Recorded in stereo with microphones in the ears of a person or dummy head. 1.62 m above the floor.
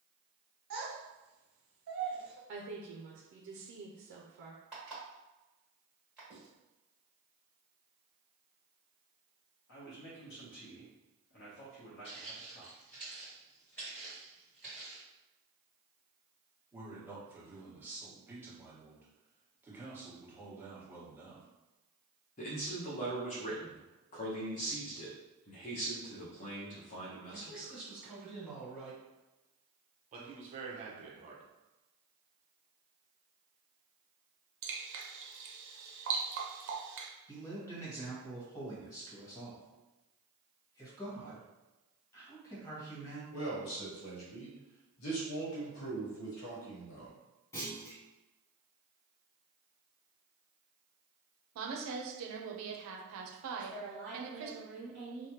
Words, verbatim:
I think you must be deceived so far. I was making some tea, and I thought you would like to have a cup. Were it not for villainous Saltpeter, my lord, the castle would hold out well enough. The instant the letter was written, Carlini seized it and hastened to the plain to find a messenger. I guess this was covered in all right. But he was very happy at heart. He lived an example of holiness to us all. If God, how can our humanity... Well, said Fledgeby, this won't improve with talking about. Mama says dinner will be at half past five. And the Christmas...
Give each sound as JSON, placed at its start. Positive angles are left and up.
{"t": 0.7, "sound": "a child speaking", "side_deg": -45, "distance_m": 0.8}
{"t": 2.5, "sound": "a woman speaking", "side_deg": -45, "distance_m": 0.5}
{"t": 4.7, "sound": "an alarm clock", "side_deg": -5, "distance_m": 2.0}
{"t": 6.3, "sound": "writing", "side_deg": -5, "distance_m": 1.8}
{"t": 9.7, "sound": "a man speaking", "side_deg": 55, "distance_m": 0.9}
{"t": 12.0, "sound": "footsteps", "side_deg": 20, "distance_m": 1.6}
{"t": 16.7, "sound": "a man speaking", "side_deg": -15, "distance_m": 1.4}
{"t": 22.4, "sound": "a man speaking", "side_deg": 35, "distance_m": 0.7}
{"t": 27.3, "sound": "a man speaking", "side_deg": -5, "distance_m": 1.9}
{"t": 30.1, "sound": "a man speaking", "side_deg": -35, "distance_m": 0.9}
{"t": 34.6, "sound": "dripping", "side_deg": -60, "distance_m": 0.7}
{"t": 37.3, "sound": "a man speaking", "side_deg": 15, "distance_m": 1.4}
{"t": 43.3, "sound": "a man speaking", "side_deg": 80, "distance_m": 1.3}
{"t": 47.5, "sound": "a clunk", "side_deg": 15, "distance_m": 0.8}
{"t": 51.5, "sound": "a woman speaking", "side_deg": -70, "distance_m": 0.7}
{"t": 53.6, "sound": "a woman speaking", "side_deg": 0, "distance_m": 1.9}